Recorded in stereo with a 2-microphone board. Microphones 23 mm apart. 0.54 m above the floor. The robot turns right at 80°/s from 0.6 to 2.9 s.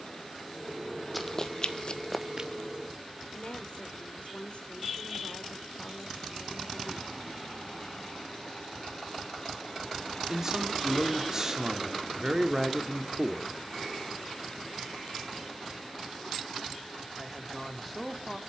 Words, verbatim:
Nantucket was one station where the tallest building could be reached. In some low slum, very ragged and poor, I had gone so far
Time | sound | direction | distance
1.1 | running footsteps | centre (ahead or behind) | 1.2 m
3.3 | a woman speaking | 60° left (ahead or behind) | 1.4 m
10.3 | a man speaking | 25° right (ahead or behind) | 1.0 m
17.2 | a man speaking | 5° left (ahead or behind) | 1.1 m